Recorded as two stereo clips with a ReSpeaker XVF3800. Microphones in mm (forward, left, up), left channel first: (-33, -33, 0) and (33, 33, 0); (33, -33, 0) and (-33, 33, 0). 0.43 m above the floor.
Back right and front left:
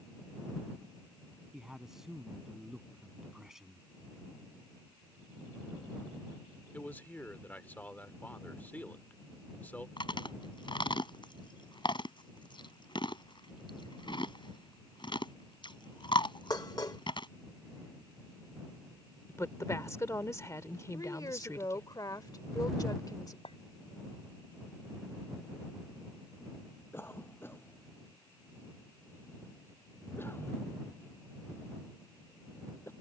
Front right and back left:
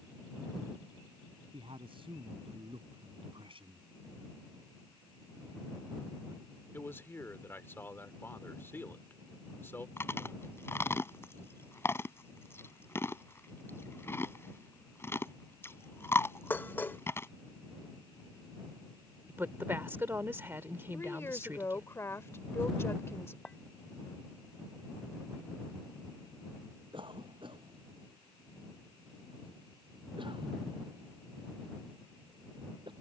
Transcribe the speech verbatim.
He had assumed a look of depression. It was here that I saw that father seal it. So... He put the basket on his head and came Three down the street ago, again. Kraft, Bill Judkins...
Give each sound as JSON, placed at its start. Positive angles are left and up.
{"t": 1.5, "sound": "a man speaking", "azimuth_deg": 130}
{"t": 6.7, "sound": "a man speaking", "azimuth_deg": -80}
{"t": 10.0, "sound": "chewing", "azimuth_deg": -105}
{"t": 16.5, "sound": "dishes clattering", "azimuth_deg": -105}
{"t": 19.3, "sound": "a woman speaking", "azimuth_deg": -175}
{"t": 20.9, "sound": "a woman speaking", "azimuth_deg": -100}
{"t": 23.4, "sound": "a clink", "azimuth_deg": -130}
{"t": 26.9, "sound": "a cough", "azimuth_deg": 160}